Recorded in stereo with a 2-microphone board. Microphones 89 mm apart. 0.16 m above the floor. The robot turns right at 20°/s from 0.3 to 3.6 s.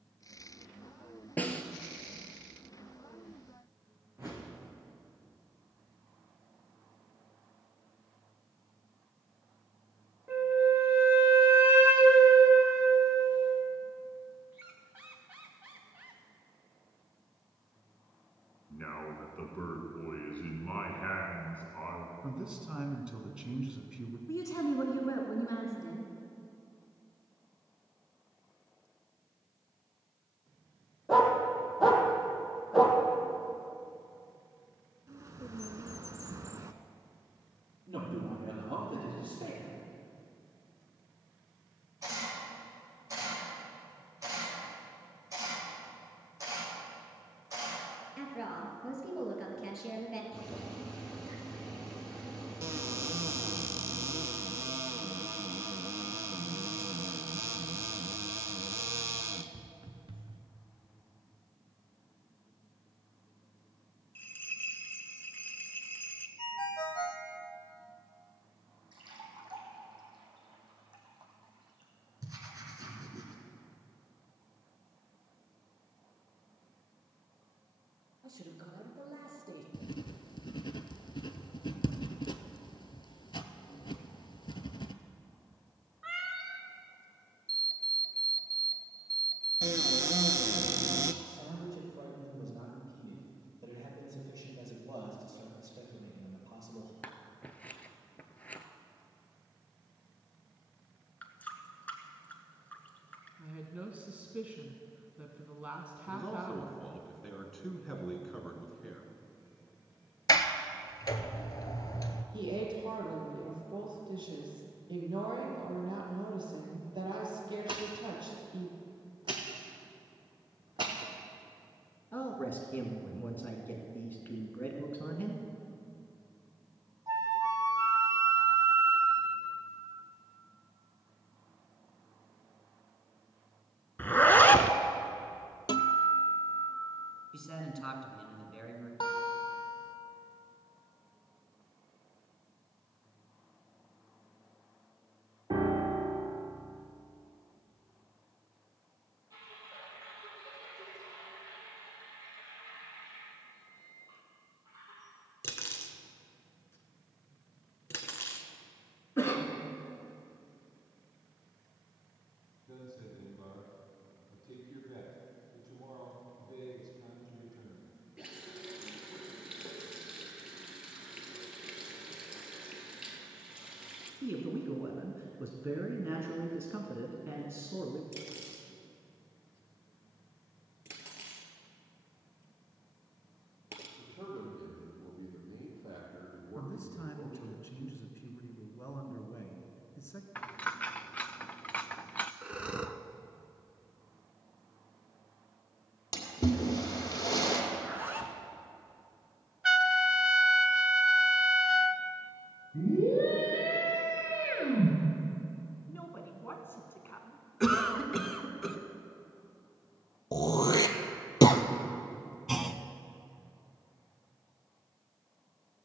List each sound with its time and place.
1.4 s a snare drum: 20° left (ahead or behind), 1.1 m; by 1.7 s 15° left (ahead or behind), 1.1 m
4.2 s a whoosh: 30° right (ahead or behind), 3 m
10.3 s a flute: 25° right (ahead or behind), 1.3 m
14.5 s a squeak: 25° right (ahead or behind), 1.8 m
18.7 s a man speaking: 20° left (ahead or behind), 1.8 m
22.2 s a man speaking: 10° right (ahead or behind), 1.5 m
24.3 s a woman speaking: 40° left (ahead or behind), 1.9 m
31.1 s a dog barking: 5° right (ahead or behind), 2.5 m
35.1 s a bird: 40° right (ahead or behind), 0.6 m
37.9 s a man speaking: 70° right (ahead or behind), 4 m
42.0 s a camera shutter: 40° right (ahead or behind), 5.5 m
48.2 s a woman speaking: 5° right (ahead or behind), 3.5 m
50.3 s boiling: 5° left (ahead or behind), 5 m
52.6 s a cupboard door: 35° right (ahead or behind), 0.6 m
59.5 s footsteps: 85° right, 1.3 m
64.2 s a bell: 25° left (ahead or behind), 0.6 m
66.4 s a ringtone: 70° left (ahead or behind), 1.7 m
68.9 s a splash: 65° right (ahead or behind), 2.5 m
72.2 s writing: 45° right (ahead or behind), 2 m
78.2 s a man speaking: 50° right (ahead or behind), 2.5 m
79.7 s writing: 70° left (ahead or behind), 0.6 m
86.0 s a cat meowing: 5° right (ahead or behind), 1.1 m
87.5 s an alarm clock: 15° left (ahead or behind), 1.5 m
89.6 s a cupboard door: 40° right (ahead or behind), 0.6 m
91.2 s a man speaking: 50° right (ahead or behind), 4 m
97.0 s scissors: 20° left (ahead or behind), 0.8 m
101.2 s a running tap: 20° left (ahead or behind), 1.3 m
103.4 s a woman speaking: 15° right (ahead or behind), 1.0 m
106.1 s a man speaking: 5° left (ahead or behind), 1.7 m
110.3 s a sliding door: 50° left (ahead or behind), 0.8 m
112.3 s a woman speaking: 60° right (ahead or behind), 3 m
117.7 s a pop: 65° right (ahead or behind), 1.6 m
122.1 s a man speaking: 25° left (ahead or behind), 1.8 m
127.1 s a flute: 45° right (ahead or behind), 1.3 m
134.0 s a zipper: 25° left (ahead or behind), 0.6 m
135.7 s a guitar: 60° left (ahead or behind), 0.6 m
137.3 s a man speaking: 5° left (ahead or behind), 1.6 m
139.0 s a guitar: 70° left (ahead or behind), 1.8 m
145.5 s a piano: 65° right (ahead or behind), 1.3 m
149.3 s typing on a keyboard: 40° right (ahead or behind), 4.5 m
155.4 s cutlery clinking: 30° left (ahead or behind), 1.0 m
159.2 s a cough: 30° left (ahead or behind), 1.7 m
162.7 s a man speaking: 50° right (ahead or behind), 4.5 m
168.2 s a running tap: 10° right (ahead or behind), 1.9 m
174.2 s a man speaking: 30° right (ahead or behind), 1.2 m
178.1 s cutlery clinking: 30° right (ahead or behind), 1.8 m
184.0 s a man speaking: 65° right (ahead or behind), 3 m
186.6 s a man speaking: 35° left (ahead or behind), 1.5 m
190.3 s a dropped coin: 20° left (ahead or behind), 0.5 m
192.4 s breathing: 15° right (ahead or behind), 0.6 m
196.1 s a splash: 45° left (ahead or behind), 2 m
197.7 s a zipper: 25° right (ahead or behind), 1.0 m
199.6 s a trumpet: 10° right (ahead or behind), 0.6 m
202.7 s a scream: 35° left (ahead or behind), 2.5 m
205.9 s a woman speaking: 25° left (ahead or behind), 1.4 m
207.6 s a cough: centre (ahead or behind), 1.2 m
210.3 s throat clearing: 50° left (ahead or behind), 0.7 m
212.5 s a clunk: centre (ahead or behind), 0.6 m